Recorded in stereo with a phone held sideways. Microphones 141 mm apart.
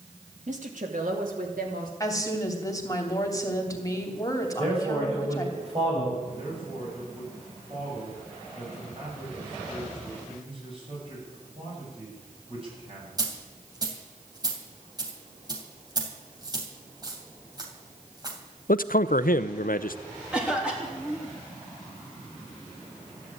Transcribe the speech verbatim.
Mister Travilla was with them most. As soon as this, my Lord said unto me, words on the account of which I follow. Therefore, it would follow that the matter of things is subject to quantity, which cannot. Let's conquer him, Your Majesty.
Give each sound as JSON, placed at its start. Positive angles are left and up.
{"t": 0.5, "sound": "a woman speaking", "side_deg": -60, "distance_m": 2.5}
{"t": 2.0, "sound": "a woman speaking", "side_deg": 25, "distance_m": 3.0}
{"t": 4.6, "sound": "a man speaking", "side_deg": -45, "distance_m": 8.0}
{"t": 6.3, "sound": "a man speaking", "side_deg": -40, "distance_m": 8.0}
{"t": 13.2, "sound": "a dropped coin", "side_deg": -30, "distance_m": 3.0}
{"t": 18.7, "sound": "a man speaking", "side_deg": 80, "distance_m": 0.7}
{"t": 20.3, "sound": "a cough", "side_deg": -5, "distance_m": 3.5}